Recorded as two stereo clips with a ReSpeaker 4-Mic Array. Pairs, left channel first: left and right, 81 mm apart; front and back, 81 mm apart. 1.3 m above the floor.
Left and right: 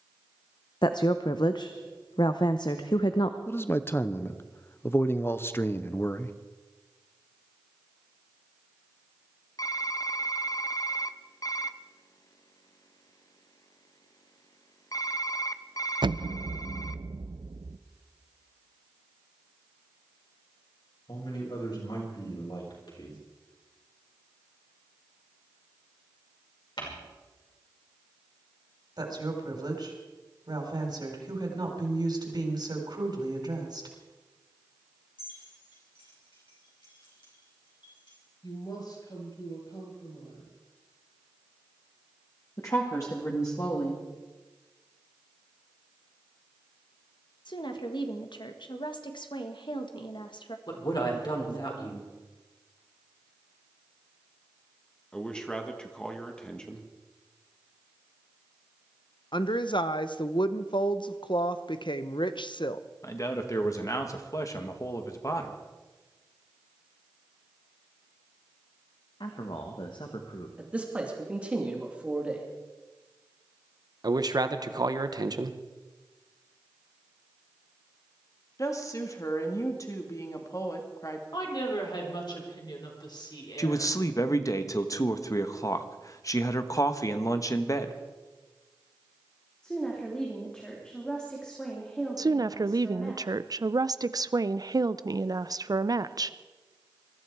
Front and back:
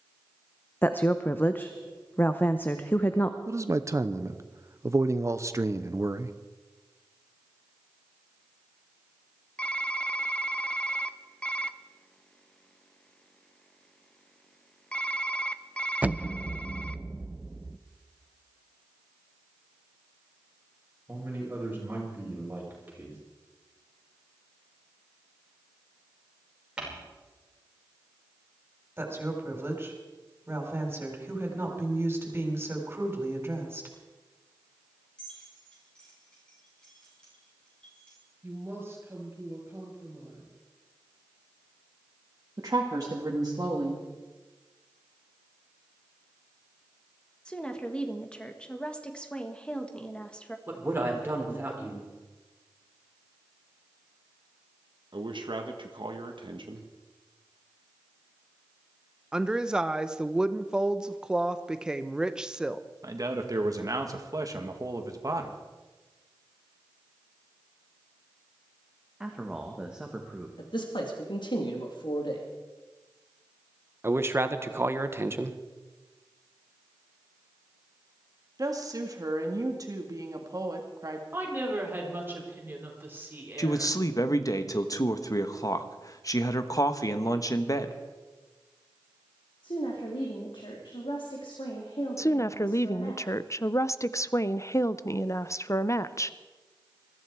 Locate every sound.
0.8 s a woman speaking: 65° left, 0.7 m
3.5 s a man speaking: 140° left, 0.8 m
9.6 s typing on a keyboard: 75° left, 0.6 m
16.0 s an explosion: 110° right, 0.5 m
21.1 s a man speaking: 115° left, 6.5 m
26.8 s crumpling: 105° left, 5.5 m
29.0 s a woman speaking: 120° right, 4 m
35.2 s keys jangling: 80° left, 8.5 m
38.4 s a woman speaking: 120° left, 8.5 m
42.6 s a woman speaking: 135° left, 2 m
47.5 s a woman speaking: 75° left, 1.7 m
50.7 s a man speaking: 115° left, 4 m
55.1 s a man speaking: 170° left, 1.4 m
59.3 s a woman speaking: 100° left, 0.8 m
63.0 s a man speaking: 135° left, 1.9 m
69.2 s a man speaking: 100° left, 1.5 m
70.6 s a man speaking: 15° right, 2.5 m
74.0 s a man speaking: 125° right, 1.1 m
78.6 s a woman speaking: 135° left, 1.9 m
81.3 s a woman speaking: 115° left, 3.5 m
83.6 s a man speaking: 45° left, 1.1 m
89.6 s a woman speaking: 10° left, 2.5 m
92.2 s a woman speaking: 55° right, 0.6 m